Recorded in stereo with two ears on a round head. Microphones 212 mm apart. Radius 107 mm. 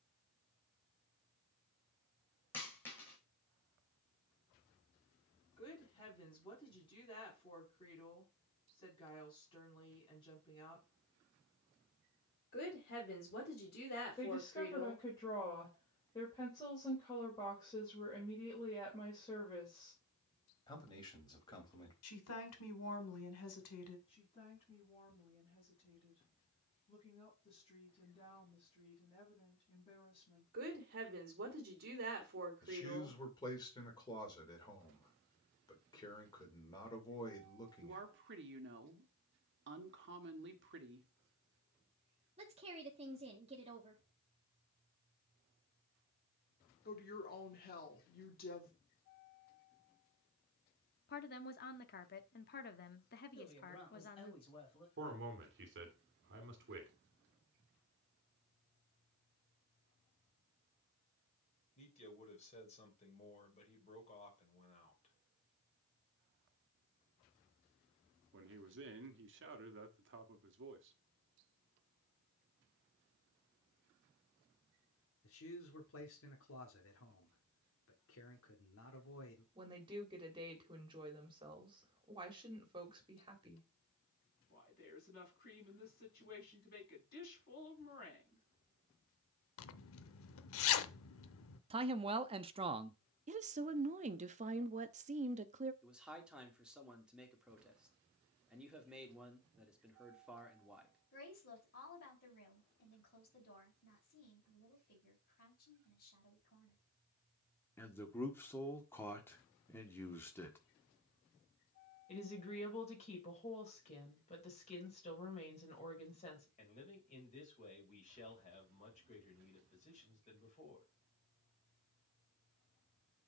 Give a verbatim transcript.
"Good heavens, what did you do that for, Creedle?" said Giles sternly, and jumping up. "Good heavens, what did you do that for, Creedle?" They discovered I could draw. Their pencils and color boxes were immediately at my service. Combinations of compliment. She thanked me warmly and hesitated. She thanked me warmly and hesitated, looking up the street and down the street in evident embarrassment. "Good heavens, what did you do that for, Creedle?" The shoes were placed in a closet at home, but Karen could not avoid looking. "You are pretty, you know. Uncommonly pretty." "Let's carry the things in and get it over." "Go to your own hell, you dev..." Part of them was on the carpet, and part of them, the heaviest part, was on the... For a moment, he said, "I must wait." Nitya would have said something more, but he broke off and went out. When he was in, he shouted at the top of his voice. The shoes were placed in a closet at home, but Karen could not avoid... When they do get a day to enjoy themselves, why shouldn't folks be happy? Why, there's enough cream in this situation to make a dish full of meringue. Tie him well and strong. It is so annoying to find what seemed a clear... It was high time for someone to make a protest, and you have made one that has been heard far and wide. Grace looked all about the room and then closed the door, not seeing a little figure crouching in a shadowy corner. And the group soul caught and used it. It is agreeable to keep a whole skin, but the skin still remains an organ sense. And living in this way, we shall have much greater need of physicians than before.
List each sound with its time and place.
2.5 s a dropped coin: 10° left (ahead or behind), 4 m
5.6 s a woman speaking: 20° left (ahead or behind), 5 m
12.5 s a woman speaking: 45° left (ahead or behind), 2.5 m
14.2 s a woman speaking: 15° left (ahead or behind), 3 m
20.7 s a man speaking: 20° left (ahead or behind), 3 m
22.0 s a woman speaking: 70° left (ahead or behind), 2.5 m
24.1 s a woman speaking: 25° left (ahead or behind), 5 m
30.5 s a woman speaking: 50° right (ahead or behind), 2 m
32.6 s a man speaking: 20° left (ahead or behind), 2.5 m
37.8 s a woman speaking: 50° right (ahead or behind), 1.6 m
42.4 s a woman speaking: 30° right (ahead or behind), 1.5 m
46.9 s a woman speaking: 40° left (ahead or behind), 1.6 m
51.1 s a woman speaking: 40° left (ahead or behind), 0.9 m
53.4 s a man speaking: 25° left (ahead or behind), 3.5 m
55.0 s a man speaking: 55° right (ahead or behind), 2.5 m
61.8 s a man speaking: 30° left (ahead or behind), 3 m
68.3 s a man speaking: 55° right (ahead or behind), 1.4 m
75.2 s a man speaking: 60° left (ahead or behind), 1.3 m
79.5 s a woman speaking: 20° right (ahead or behind), 2.0 m
84.5 s a woman speaking: 40° left (ahead or behind), 4.5 m
89.6 s a zipper: 65° left (ahead or behind), 0.7 m
91.7 s a man speaking: 25° right (ahead or behind), 0.5 m
93.3 s a woman speaking: 30° right (ahead or behind), 0.6 m
95.8 s a man speaking: 5° right (ahead or behind), 1.9 m
101.1 s a woman speaking: 40° left (ahead or behind), 4 m
107.8 s a man speaking: 10° left (ahead or behind), 1.3 m
112.1 s a woman speaking: 30° left (ahead or behind), 3.5 m
116.6 s a man speaking: 30° left (ahead or behind), 3.5 m